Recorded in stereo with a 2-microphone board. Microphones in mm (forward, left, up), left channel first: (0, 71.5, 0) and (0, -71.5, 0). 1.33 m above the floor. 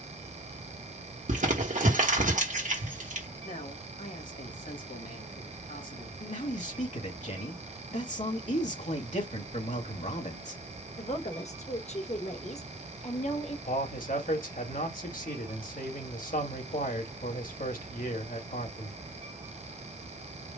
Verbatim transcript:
Now, I ask in a sensible manner, if possible. Now you speak of it, Jenny, that song is quite different from Welcome Robin's. The vocalists were chiefly ladies, and no... In All his efforts had not succeeded in saving the sum required for his first year at Harper.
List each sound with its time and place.
1.3 s crumpling: 70° right (ahead or behind), 1.5 m
3.4 s a man speaking: 80° left, 2.5 m
6.2 s a man speaking: 65° left (ahead or behind), 2.0 m
11.0 s a woman speaking: 55° left (ahead or behind), 1.3 m
13.7 s a man speaking: 85° left, 2.0 m